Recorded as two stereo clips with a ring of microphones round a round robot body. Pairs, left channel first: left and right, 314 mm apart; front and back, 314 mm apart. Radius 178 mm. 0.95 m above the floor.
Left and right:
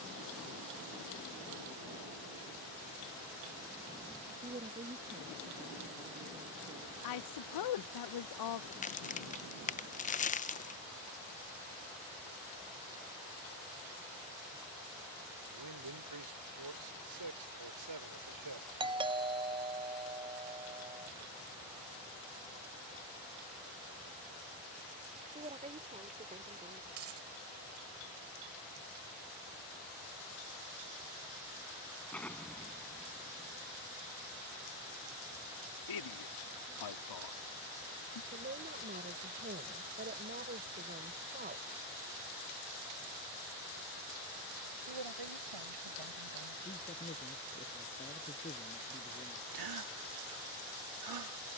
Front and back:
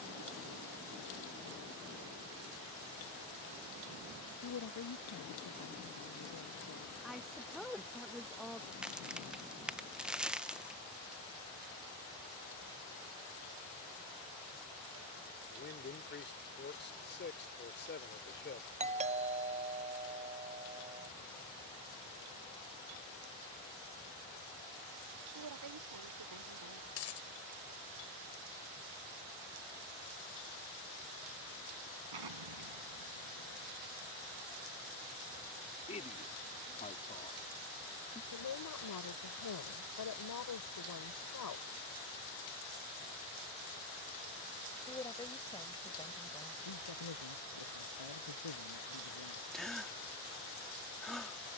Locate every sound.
4.4 s a woman speaking: 20° right
7.0 s a woman speaking: 90° left
8.7 s a crack: 95° left
15.5 s a man speaking: 55° right
18.8 s a doorbell: 145° right
25.4 s a woman speaking: 155° right
26.9 s a dropped coin: 40° right
32.1 s an explosion: 175° left
35.9 s a man speaking: 70° left
38.3 s a woman speaking: 25° right
44.9 s a woman speaking: 75° right
46.6 s a man speaking: 15° left
49.5 s a gasp: 90° right